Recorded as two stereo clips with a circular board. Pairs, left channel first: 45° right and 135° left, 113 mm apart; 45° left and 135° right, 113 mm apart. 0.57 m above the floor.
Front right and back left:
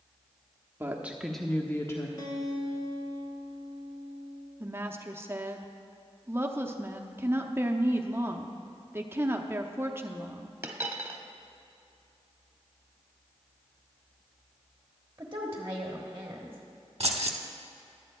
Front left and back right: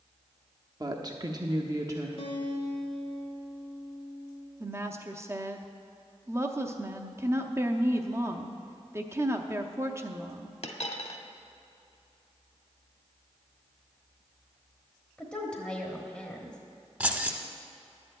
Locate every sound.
0.8 s a woman speaking: 165° right, 0.8 m; by 2.1 s 90° right, 0.9 m
2.2 s a guitar: 10° left, 2 m
4.6 s a woman speaking: 175° right, 0.7 m
10.6 s a dropped coin: 70° left, 0.8 m
15.2 s a woman speaking: 115° left, 1.3 m
17.0 s keys jangling: 150° left, 0.8 m